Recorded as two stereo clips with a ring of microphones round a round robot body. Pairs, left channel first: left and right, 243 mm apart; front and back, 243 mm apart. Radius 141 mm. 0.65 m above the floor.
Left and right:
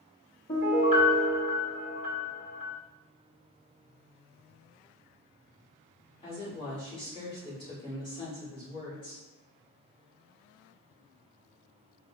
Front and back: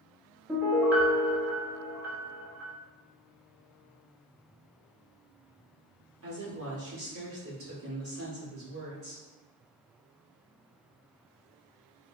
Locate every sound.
0.5 s a piano: 105° left, 1.0 m
6.2 s a woman speaking: 160° left, 1.9 m